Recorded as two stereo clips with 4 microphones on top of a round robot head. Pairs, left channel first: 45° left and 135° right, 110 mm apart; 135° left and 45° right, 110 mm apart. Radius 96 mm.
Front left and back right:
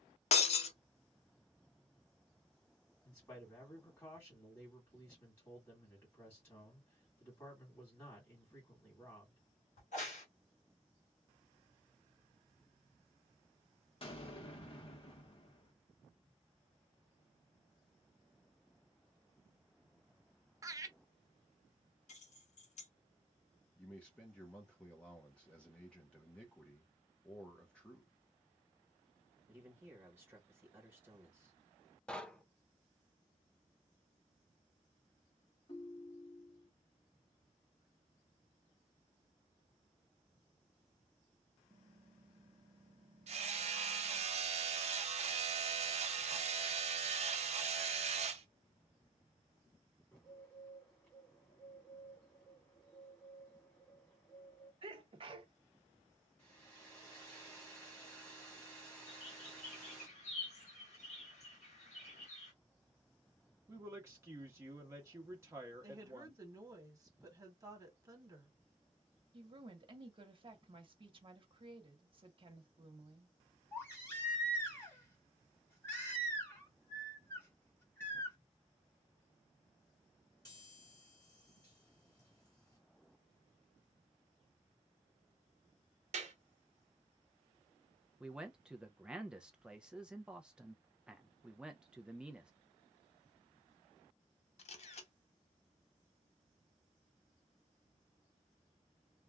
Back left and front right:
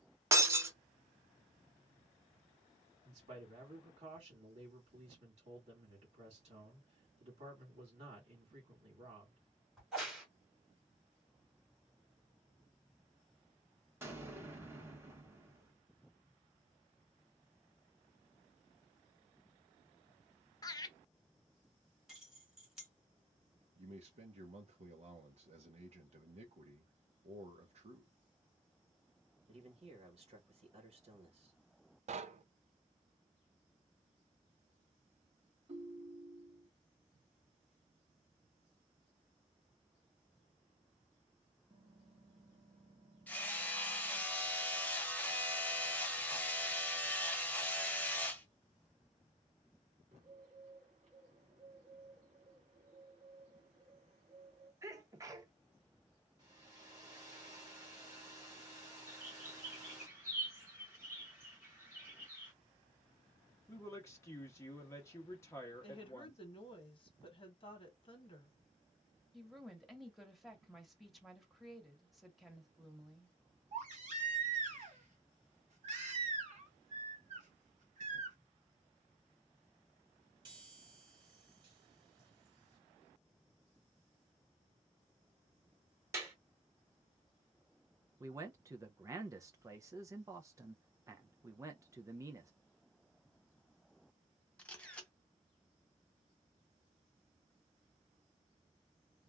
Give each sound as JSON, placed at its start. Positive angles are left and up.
{"t": 0.3, "sound": "breaking glass", "azimuth_deg": 20, "distance_m": 0.5}
{"t": 3.0, "sound": "a man speaking", "azimuth_deg": -20, "distance_m": 1.8}
{"t": 9.8, "sound": "a crack", "azimuth_deg": 40, "distance_m": 1.8}
{"t": 14.0, "sound": "an explosion", "azimuth_deg": 20, "distance_m": 1.3}
{"t": 20.6, "sound": "laughter", "azimuth_deg": 175, "distance_m": 0.8}
{"t": 22.1, "sound": "keys jangling", "azimuth_deg": 40, "distance_m": 1.5}
{"t": 23.8, "sound": "a man speaking", "azimuth_deg": -35, "distance_m": 0.8}
{"t": 29.5, "sound": "a man speaking", "azimuth_deg": -60, "distance_m": 1.0}
{"t": 32.1, "sound": "knocking", "azimuth_deg": -35, "distance_m": 0.5}
{"t": 35.7, "sound": "a ringtone", "azimuth_deg": -5, "distance_m": 1.3}
{"t": 41.7, "sound": "typing on a keyboard", "azimuth_deg": -90, "distance_m": 0.7}
{"t": 43.3, "sound": "hammering", "azimuth_deg": -150, "distance_m": 0.7}
{"t": 50.1, "sound": "a bird", "azimuth_deg": -30, "distance_m": 1.5}
{"t": 54.8, "sound": "a sneeze", "azimuth_deg": -105, "distance_m": 1.0}
{"t": 56.4, "sound": "a hair dryer", "azimuth_deg": -25, "distance_m": 0.8}
{"t": 59.1, "sound": "a bird", "azimuth_deg": 25, "distance_m": 1.9}
{"t": 63.7, "sound": "a woman speaking", "azimuth_deg": 180, "distance_m": 0.8}
{"t": 65.8, "sound": "a woman speaking", "azimuth_deg": 170, "distance_m": 1.1}
{"t": 69.3, "sound": "a woman speaking", "azimuth_deg": -135, "distance_m": 1.2}
{"t": 73.7, "sound": "a baby crying", "azimuth_deg": -25, "distance_m": 1.2}
{"t": 80.5, "sound": "a chime", "azimuth_deg": -5, "distance_m": 1.9}
{"t": 86.1, "sound": "a clap", "azimuth_deg": -115, "distance_m": 1.0}
{"t": 88.2, "sound": "a man speaking", "azimuth_deg": -60, "distance_m": 0.5}
{"t": 94.6, "sound": "a camera shutter", "azimuth_deg": 55, "distance_m": 0.8}